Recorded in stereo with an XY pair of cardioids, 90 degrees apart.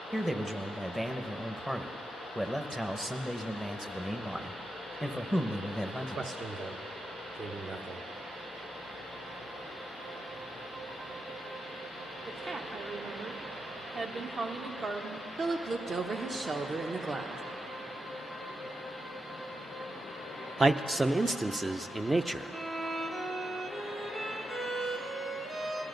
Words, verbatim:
Here they were joined by a band of their own party, who had left Taos some days in advance of the main line, and for whom they were then hunting. Questioned them, they knew nothing. The cat, I remember, had been hung in a garden. Philip looked over his shoulder in the glass. Like some instances in nature,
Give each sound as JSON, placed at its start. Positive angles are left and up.
{"t": 0.1, "sound": "a man speaking", "azimuth_deg": -5, "distance_m": 0.8}
{"t": 6.0, "sound": "a man speaking", "azimuth_deg": -45, "distance_m": 1.1}
{"t": 12.3, "sound": "a woman speaking", "azimuth_deg": -45, "distance_m": 1.3}
{"t": 15.4, "sound": "a woman speaking", "azimuth_deg": -45, "distance_m": 1.1}
{"t": 20.6, "sound": "a man speaking", "azimuth_deg": -20, "distance_m": 0.6}
{"t": 22.5, "sound": "a violin", "azimuth_deg": -50, "distance_m": 1.8}